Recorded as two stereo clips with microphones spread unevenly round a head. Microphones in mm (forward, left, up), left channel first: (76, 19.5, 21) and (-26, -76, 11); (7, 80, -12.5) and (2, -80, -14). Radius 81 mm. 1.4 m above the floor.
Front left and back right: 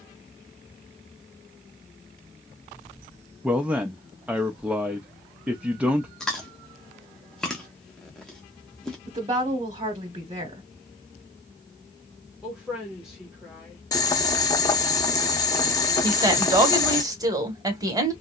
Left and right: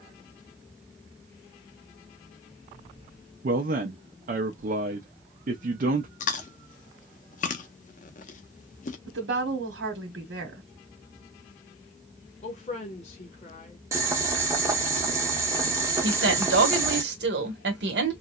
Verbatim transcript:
Well then, I replied, if you don't... But the battle will hardly be there. Oh, friends, he cried. He sat doggedly still at the end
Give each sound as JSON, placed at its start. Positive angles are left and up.
{"t": 3.4, "sound": "a man speaking", "azimuth_deg": -55, "distance_m": 0.6}
{"t": 6.2, "sound": "chewing", "azimuth_deg": 130, "distance_m": 0.7}
{"t": 9.1, "sound": "a woman speaking", "azimuth_deg": -90, "distance_m": 1.1}
{"t": 12.4, "sound": "a woman speaking", "azimuth_deg": 140, "distance_m": 1.2}
{"t": 13.9, "sound": "boiling", "azimuth_deg": -20, "distance_m": 0.9}
{"t": 16.0, "sound": "a woman speaking", "azimuth_deg": -75, "distance_m": 1.2}